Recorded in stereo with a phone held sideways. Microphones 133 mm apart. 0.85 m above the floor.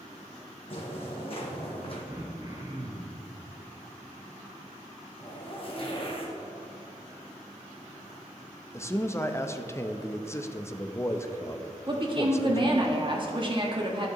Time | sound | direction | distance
0.7 | footsteps | 45° left (ahead or behind) | 2.5 m
2.1 | throat clearing | 25° right (ahead or behind) | 1.6 m
5.2 | a zipper | 45° left (ahead or behind) | 1.2 m
8.7 | a man speaking | 20° left (ahead or behind) | 0.5 m
11.9 | a woman speaking | 35° right (ahead or behind) | 1.3 m